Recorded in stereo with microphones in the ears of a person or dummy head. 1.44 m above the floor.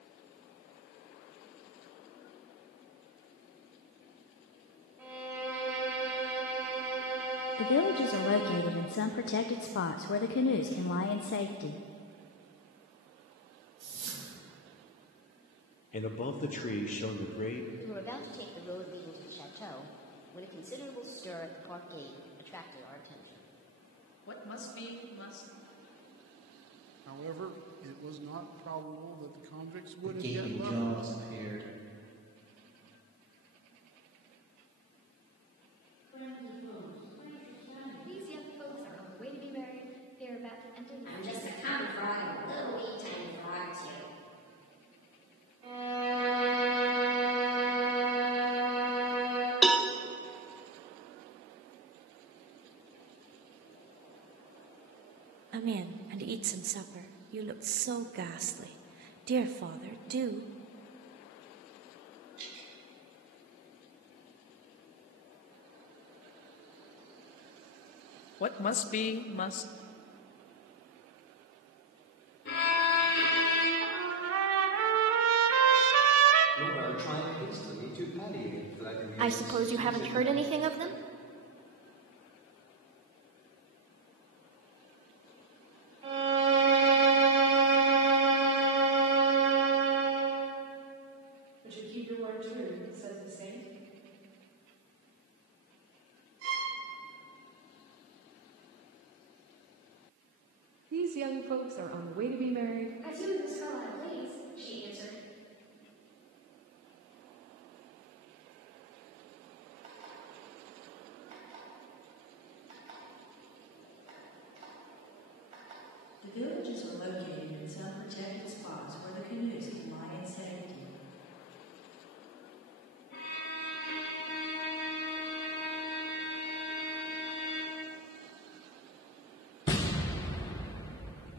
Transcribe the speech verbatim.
The villages are located in some protected spots where the canoes can lie in safety. And above the trees shone the great... We were about to take the road leading to the chateau when a considerable stir at the park gate attracted our attention. What must be, must. However, it was not probable that the convicts would have yet left. Jaws appeared. These young folks are on the way to be married. They are about to enter the... I'm just a common frog, a little wee tiny frog too. Come in and eat some supper. You look so ghastly. Dear Father, do. What must be, must. Nora tried hastily to palliate Vladimir's... I suppose you haven't heard anything of them? These young folks are on the way to be married. I do the scarlet lace, she answered. The villages are located in some protected spots where the canoes can lie in safety.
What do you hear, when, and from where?
5.0 s a violin: 10° right (ahead or behind), 2.5 m
7.6 s a woman speaking: 60° left (ahead or behind), 0.5 m
13.8 s a whoosh: 55° right (ahead or behind), 5 m
15.9 s a man speaking: 45° left (ahead or behind), 0.9 m
17.8 s a woman speaking: 15° left (ahead or behind), 1.1 m
24.3 s a woman speaking: 65° left (ahead or behind), 1.4 m
27.1 s a man speaking: 65° right (ahead or behind), 0.9 m
30.0 s a man speaking: 20° right (ahead or behind), 1.7 m
36.1 s a woman speaking: 45° left (ahead or behind), 5 m
38.1 s a woman speaking: 5° left (ahead or behind), 2 m
41.0 s a woman speaking: 55° left (ahead or behind), 3.5 m
45.6 s a violin: 30° right (ahead or behind), 2.5 m
49.6 s a cowbell: 5° right (ahead or behind), 0.6 m
55.5 s a woman speaking: 50° right (ahead or behind), 0.6 m
62.4 s dripping: 75° right (ahead or behind), 4.5 m
68.4 s a woman speaking: 40° left (ahead or behind), 0.5 m
72.5 s a violin: 55° left (ahead or behind), 3 m
73.8 s a trumpet: 80° right, 0.9 m
76.6 s a man speaking: 10° left (ahead or behind), 4 m
79.2 s a woman speaking: 35° right (ahead or behind), 0.6 m
86.0 s a violin: 35° right (ahead or behind), 1.9 m
91.6 s a woman speaking: 35° right (ahead or behind), 4 m
96.4 s a violin: 80° right, 5 m
100.9 s a woman speaking: 50° right (ahead or behind), 0.6 m
103.0 s a woman speaking: 5° left (ahead or behind), 5.5 m
109.8 s an alarm clock: 40° right (ahead or behind), 3.5 m
116.2 s a woman speaking: 85° left, 2.5 m
123.1 s a violin: 60° left (ahead or behind), 3 m
129.7 s an explosion: 15° left (ahead or behind), 0.6 m